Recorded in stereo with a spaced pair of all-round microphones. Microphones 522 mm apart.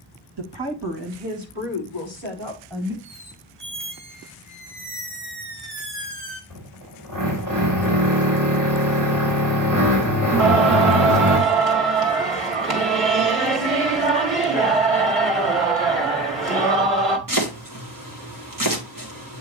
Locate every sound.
0.4 s a woman speaking: 50° right (ahead or behind), 1.4 m; by 2.9 s 55° right (ahead or behind), 4 m
3.0 s a squeak: 25° right (ahead or behind), 2.5 m
6.5 s a drill: 35° right (ahead or behind), 3 m
10.4 s singing: 85° right, 1.7 m
17.3 s chopping: 40° right (ahead or behind), 1.3 m